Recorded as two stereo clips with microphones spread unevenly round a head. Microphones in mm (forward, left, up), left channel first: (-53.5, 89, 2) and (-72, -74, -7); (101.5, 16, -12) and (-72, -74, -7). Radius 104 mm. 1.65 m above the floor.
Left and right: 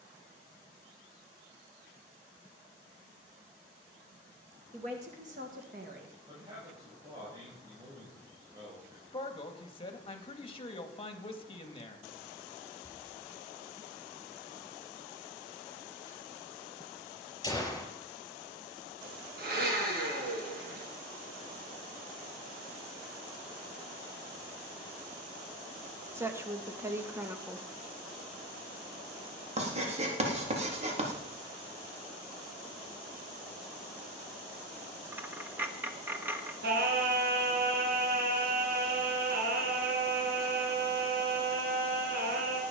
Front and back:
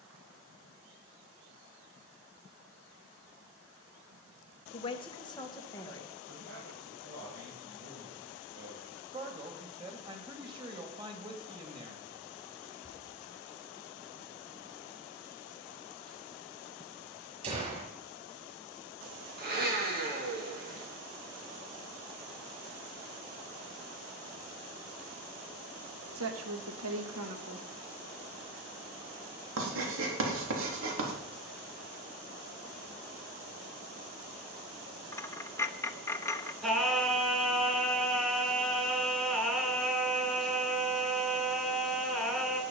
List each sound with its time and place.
4.7 s a man speaking: 35° right, 1.9 m; by 6.2 s 50° right, 2.5 m
6.3 s a man speaking: 160° right, 7.5 m
9.1 s a man speaking: 140° left, 2.5 m
12.8 s a door slam: 150° left, 7 m
19.4 s a blender: 115° right, 5 m
26.1 s a woman speaking: 170° right, 2 m
29.6 s writing: 145° right, 3.5 m
35.1 s a dropped coin: 30° right, 1.0 m
36.6 s singing: 60° right, 3.5 m